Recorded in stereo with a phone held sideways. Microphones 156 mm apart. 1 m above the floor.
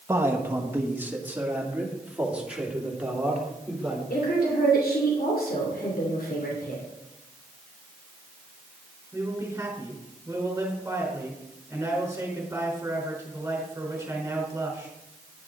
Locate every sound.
0.1 s a man speaking: 15° right (ahead or behind), 1.4 m; by 4.0 s 5° right (ahead or behind), 3.5 m
4.1 s a woman speaking: 75° left (ahead or behind), 3 m
9.1 s a man speaking: 15° right (ahead or behind), 4 m